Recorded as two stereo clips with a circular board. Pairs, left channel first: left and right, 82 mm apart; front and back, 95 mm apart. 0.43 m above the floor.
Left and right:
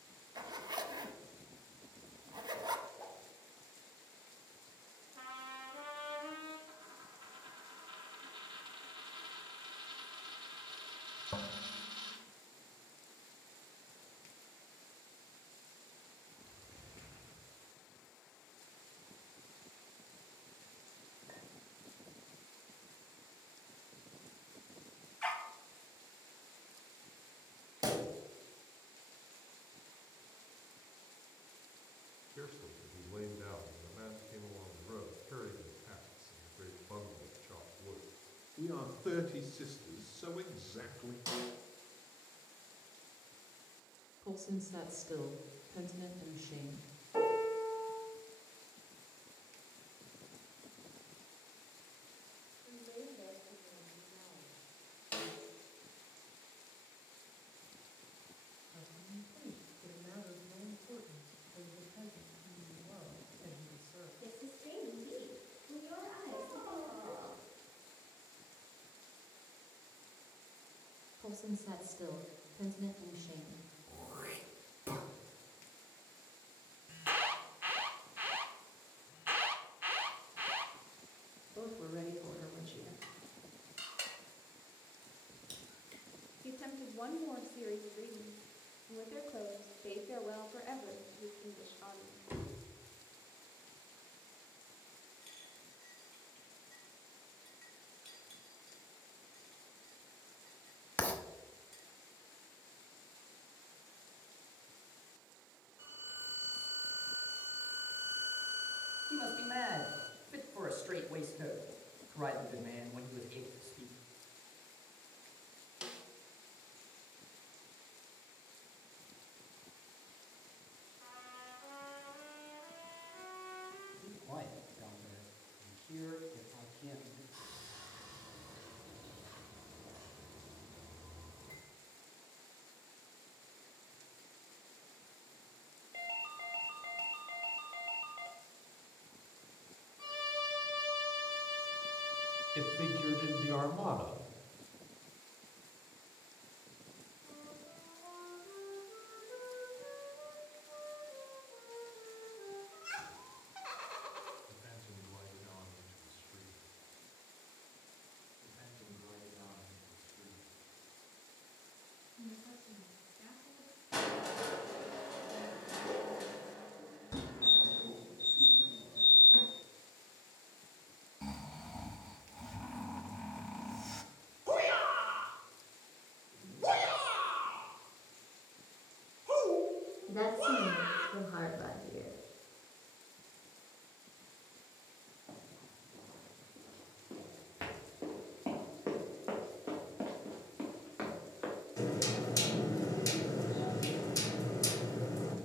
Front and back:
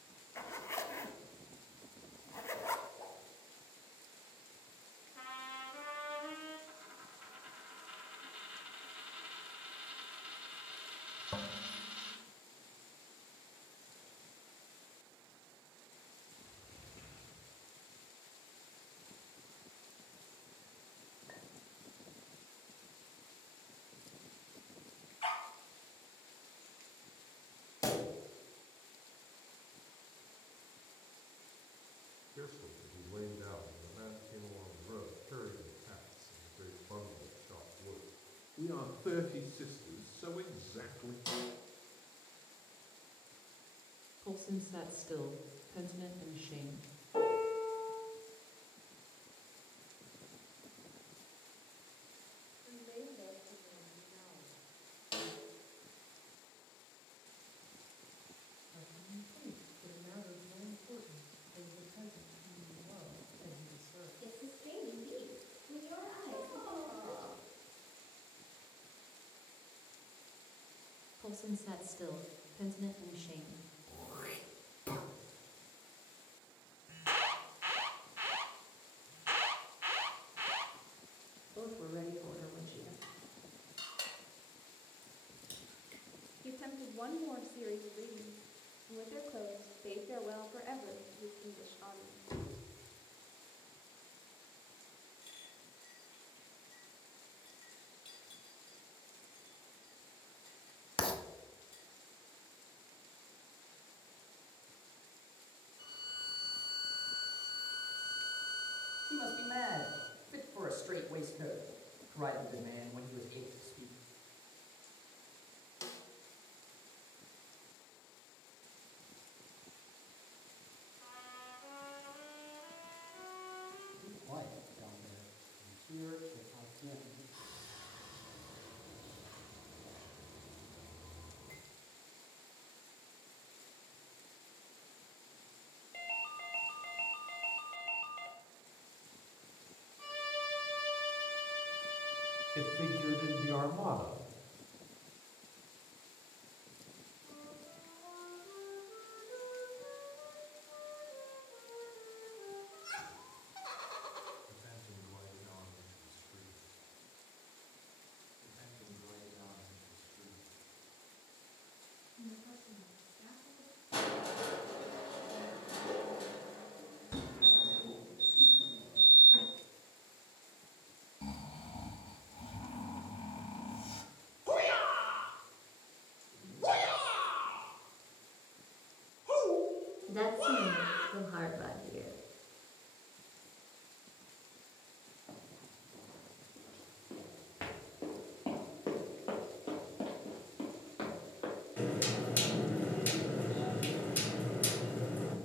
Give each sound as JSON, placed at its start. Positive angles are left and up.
{"t": 0.3, "sound": "a zipper", "azimuth_deg": -60, "distance_m": 0.6}
{"t": 3.0, "sound": "a whoosh", "azimuth_deg": 15, "distance_m": 1.1}
{"t": 5.2, "sound": "a trumpet", "azimuth_deg": -70, "distance_m": 2.0}
{"t": 6.7, "sound": "a dropped coin", "azimuth_deg": -105, "distance_m": 1.0}
{"t": 11.3, "sound": "dishes clattering", "azimuth_deg": 80, "distance_m": 0.8}
{"t": 16.4, "sound": "a squeak", "azimuth_deg": -45, "distance_m": 3.5}
{"t": 21.3, "sound": "a clink", "azimuth_deg": -90, "distance_m": 1.4}
{"t": 25.2, "sound": "a dog barking", "azimuth_deg": 15, "distance_m": 0.7}
{"t": 27.8, "sound": "a pop", "azimuth_deg": -55, "distance_m": 1.0}
{"t": 32.4, "sound": "a man speaking", "azimuth_deg": -160, "distance_m": 1.1}
{"t": 38.6, "sound": "a man speaking", "azimuth_deg": 5, "distance_m": 0.8}
{"t": 41.3, "sound": "a snare drum", "azimuth_deg": -45, "distance_m": 1.8}
{"t": 44.2, "sound": "a woman speaking", "azimuth_deg": -110, "distance_m": 1.0}
{"t": 47.1, "sound": "a piano", "azimuth_deg": -20, "distance_m": 2.5}
{"t": 52.6, "sound": "a woman speaking", "azimuth_deg": 65, "distance_m": 1.2}
{"t": 55.1, "sound": "a snare drum", "azimuth_deg": 20, "distance_m": 1.1}
{"t": 58.7, "sound": "a woman speaking", "azimuth_deg": -140, "distance_m": 1.2}
{"t": 64.2, "sound": "a woman speaking", "azimuth_deg": -35, "distance_m": 3.5}
{"t": 66.3, "sound": "a squeak", "azimuth_deg": -130, "distance_m": 0.6}
{"t": 71.2, "sound": "a woman speaking", "azimuth_deg": -95, "distance_m": 1.1}
{"t": 73.9, "sound": "throat clearing", "azimuth_deg": -55, "distance_m": 1.1}
{"t": 76.9, "sound": "an alarm", "azimuth_deg": -135, "distance_m": 0.7}
{"t": 81.5, "sound": "a woman speaking", "azimuth_deg": 10, "distance_m": 1.4}
{"t": 83.0, "sound": "dishes clattering", "azimuth_deg": -140, "distance_m": 1.1}
{"t": 85.0, "sound": "a crack", "azimuth_deg": -110, "distance_m": 2.0}
{"t": 86.4, "sound": "a woman speaking", "azimuth_deg": 45, "distance_m": 0.8}
{"t": 92.3, "sound": "a door slam", "azimuth_deg": -30, "distance_m": 1.1}
{"t": 95.2, "sound": "a clink", "azimuth_deg": 0, "distance_m": 2.0}
{"t": 101.0, "sound": "writing", "azimuth_deg": 20, "distance_m": 0.9}
{"t": 105.8, "sound": "a violin", "azimuth_deg": -35, "distance_m": 0.7}
{"t": 109.1, "sound": "a man speaking", "azimuth_deg": -140, "distance_m": 1.5}
{"t": 115.8, "sound": "a snare drum", "azimuth_deg": -20, "distance_m": 0.6}
{"t": 121.0, "sound": "a trumpet", "azimuth_deg": -45, "distance_m": 3.0}
{"t": 124.0, "sound": "a man speaking", "azimuth_deg": 175, "distance_m": 0.9}
{"t": 127.3, "sound": "sawing", "azimuth_deg": -50, "distance_m": 3.5}
{"t": 131.5, "sound": "cutlery clinking", "azimuth_deg": 50, "distance_m": 1.1}
{"t": 135.9, "sound": "a ringtone", "azimuth_deg": -60, "distance_m": 0.9}
{"t": 140.0, "sound": "a violin", "azimuth_deg": -80, "distance_m": 1.6}
{"t": 142.6, "sound": "a man speaking", "azimuth_deg": -165, "distance_m": 0.9}
{"t": 147.2, "sound": "a flute", "azimuth_deg": 25, "distance_m": 2.5}
{"t": 152.7, "sound": "laughter", "azimuth_deg": -15, "distance_m": 1.5}
{"t": 154.5, "sound": "a man speaking", "azimuth_deg": 20, "distance_m": 1.2}
{"t": 158.4, "sound": "a man speaking", "azimuth_deg": -20, "distance_m": 4.0}
{"t": 162.2, "sound": "a woman speaking", "azimuth_deg": -5, "distance_m": 3.5}
{"t": 163.9, "sound": "crushing", "azimuth_deg": -5, "distance_m": 1.9}
{"t": 167.1, "sound": "a fire alarm", "azimuth_deg": 55, "distance_m": 2.5}
{"t": 171.2, "sound": "snoring", "azimuth_deg": 5, "distance_m": 0.6}
{"t": 174.5, "sound": "a shout", "azimuth_deg": -55, "distance_m": 1.7}
{"t": 180.1, "sound": "a woman speaking", "azimuth_deg": 110, "distance_m": 1.1}
{"t": 185.3, "sound": "running footsteps", "azimuth_deg": -80, "distance_m": 3.5}
{"t": 191.8, "sound": "knocking", "azimuth_deg": 65, "distance_m": 1.4}